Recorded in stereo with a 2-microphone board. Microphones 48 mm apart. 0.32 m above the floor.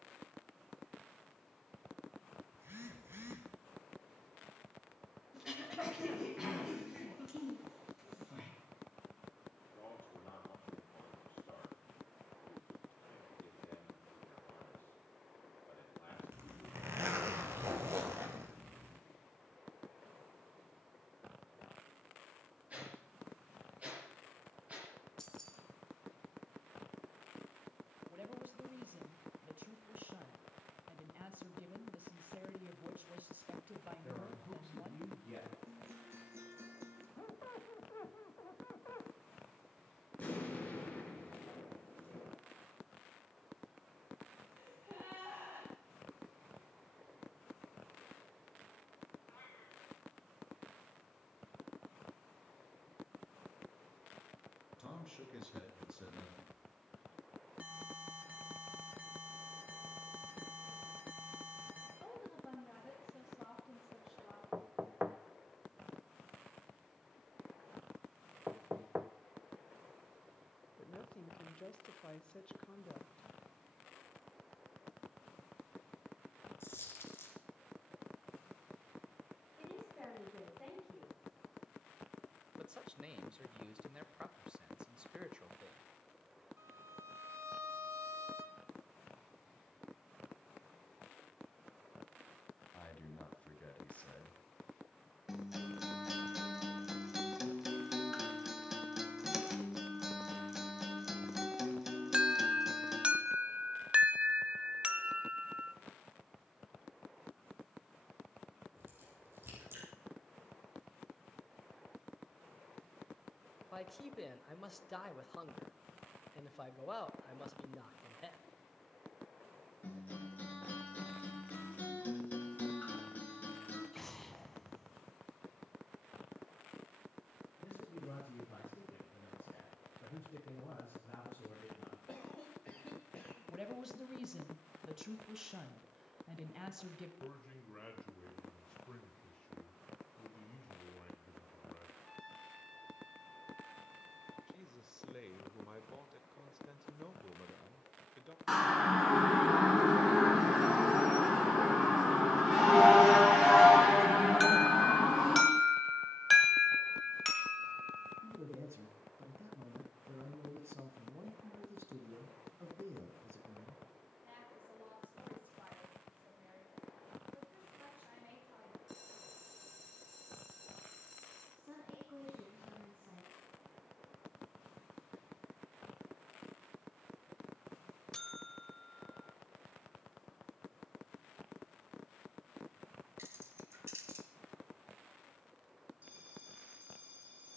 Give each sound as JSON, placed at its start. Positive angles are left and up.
{"t": 2.5, "sound": "a phone buzzing", "side_deg": -60, "distance_m": 1.8}
{"t": 5.3, "sound": "throat clearing", "side_deg": -10, "distance_m": 6.0}
{"t": 9.7, "sound": "a man speaking", "side_deg": 45, "distance_m": 8.0}
{"t": 16.3, "sound": "a zipper", "side_deg": -65, "distance_m": 2.0}
{"t": 22.7, "sound": "a whoosh", "side_deg": -30, "distance_m": 5.5}
{"t": 25.2, "sound": "keys jangling", "side_deg": 15, "distance_m": 2.5}
{"t": 28.1, "sound": "a woman speaking", "side_deg": -40, "distance_m": 1.3}
{"t": 34.0, "sound": "a man speaking", "side_deg": 15, "distance_m": 6.5}
{"t": 35.7, "sound": "a guitar", "side_deg": -70, "distance_m": 2.5}
{"t": 37.2, "sound": "a squeak", "side_deg": 65, "distance_m": 0.7}
{"t": 40.2, "sound": "an explosion", "side_deg": 35, "distance_m": 4.0}
{"t": 44.5, "sound": "a gasp", "side_deg": -55, "distance_m": 8.0}
{"t": 49.3, "sound": "a cat meowing", "side_deg": 50, "distance_m": 4.5}
{"t": 54.8, "sound": "a man speaking", "side_deg": -15, "distance_m": 3.5}
{"t": 57.6, "sound": "an alarm", "side_deg": -30, "distance_m": 3.0}
{"t": 62.0, "sound": "a woman speaking", "side_deg": 0, "distance_m": 8.5}
{"t": 64.5, "sound": "knocking", "side_deg": -30, "distance_m": 0.6}
{"t": 70.8, "sound": "a woman speaking", "side_deg": 25, "distance_m": 1.0}
{"t": 76.6, "sound": "a dropped coin", "side_deg": 55, "distance_m": 2.0}
{"t": 79.6, "sound": "a woman speaking", "side_deg": -15, "distance_m": 9.0}
{"t": 82.6, "sound": "a man speaking", "side_deg": -20, "distance_m": 1.0}
{"t": 86.6, "sound": "a violin", "side_deg": -70, "distance_m": 1.4}
{"t": 92.7, "sound": "a man speaking", "side_deg": 30, "distance_m": 1.8}
{"t": 95.3, "sound": "a guitar", "side_deg": -5, "distance_m": 1.6}
{"t": 102.1, "sound": "an alarm", "side_deg": -25, "distance_m": 0.7}
{"t": 108.8, "sound": "a crack", "side_deg": -60, "distance_m": 4.5}
{"t": 113.7, "sound": "a man speaking", "side_deg": 5, "distance_m": 0.9}
{"t": 119.8, "sound": "a guitar", "side_deg": 40, "distance_m": 5.5}
{"t": 123.9, "sound": "an explosion", "side_deg": 5, "distance_m": 0.8}
{"t": 127.6, "sound": "a man speaking", "side_deg": 45, "distance_m": 5.5}
{"t": 132.1, "sound": "a cough", "side_deg": 25, "distance_m": 2.0}
{"t": 133.5, "sound": "a woman speaking", "side_deg": -10, "distance_m": 1.4}
{"t": 137.2, "sound": "a man speaking", "side_deg": 20, "distance_m": 1.5}
{"t": 142.0, "sound": "a trumpet", "side_deg": 0, "distance_m": 5.5}
{"t": 144.5, "sound": "a man speaking", "side_deg": -10, "distance_m": 0.9}
{"t": 148.5, "sound": "a siren", "side_deg": -5, "distance_m": 3.0}
{"t": 154.4, "sound": "an alarm", "side_deg": 5, "distance_m": 2.5}
{"t": 158.2, "sound": "a man speaking", "side_deg": -70, "distance_m": 2.5}
{"t": 164.2, "sound": "a woman speaking", "side_deg": -45, "distance_m": 5.5}
{"t": 168.9, "sound": "a bell", "side_deg": -10, "distance_m": 6.0}
{"t": 171.5, "sound": "a woman speaking", "side_deg": -40, "distance_m": 3.5}
{"t": 178.1, "sound": "a buzzer", "side_deg": 15, "distance_m": 0.7}
{"t": 183.2, "sound": "keys jangling", "side_deg": -60, "distance_m": 1.7}
{"t": 186.0, "sound": "a bell", "side_deg": -40, "distance_m": 4.0}